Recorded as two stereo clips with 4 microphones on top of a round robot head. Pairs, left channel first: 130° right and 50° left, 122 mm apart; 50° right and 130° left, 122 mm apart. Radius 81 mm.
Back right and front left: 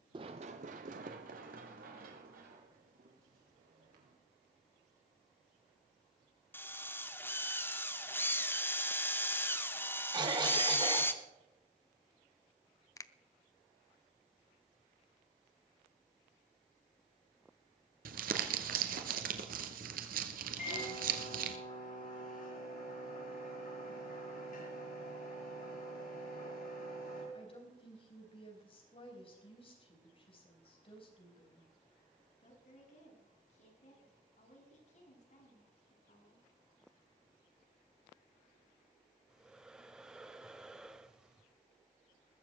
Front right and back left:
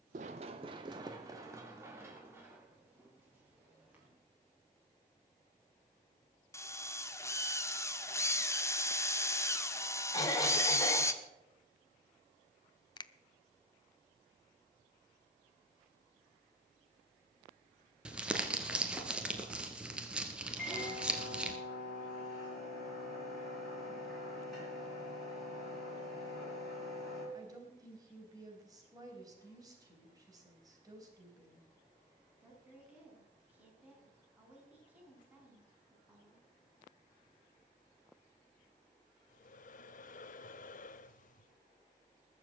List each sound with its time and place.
0.1 s running footsteps: 105° left, 0.8 m; by 4.2 s 50° left, 4.5 m
6.5 s a drill: 80° right, 1.3 m
10.1 s a cough: 5° left, 2.5 m
13.0 s a finger snap: 80° right, 0.7 m
18.1 s crumpling: 45° left, 1.5 m
20.6 s a microwave: 140° right, 9 m
27.3 s a woman speaking: 170° right, 3.5 m
32.4 s a woman speaking: 155° right, 5.5 m
39.3 s breathing: 35° right, 0.7 m